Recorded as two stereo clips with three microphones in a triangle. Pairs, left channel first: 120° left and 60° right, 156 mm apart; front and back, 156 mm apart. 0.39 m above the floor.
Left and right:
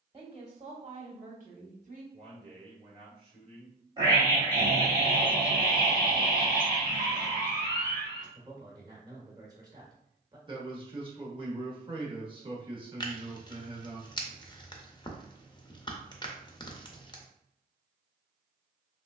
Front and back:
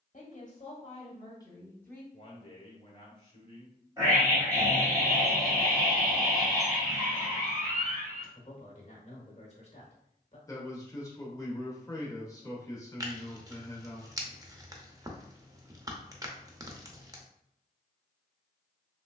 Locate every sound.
0.1 s a woman speaking: 10° right, 1.4 m; by 2.0 s 75° right, 1.5 m
2.1 s a man speaking: 35° right, 1.3 m
4.0 s a scream: 115° right, 2.0 m
8.3 s a man speaking: 10° right, 1.0 m
10.5 s a man speaking: 50° right, 0.9 m
13.0 s tearing paper: 140° left, 0.5 m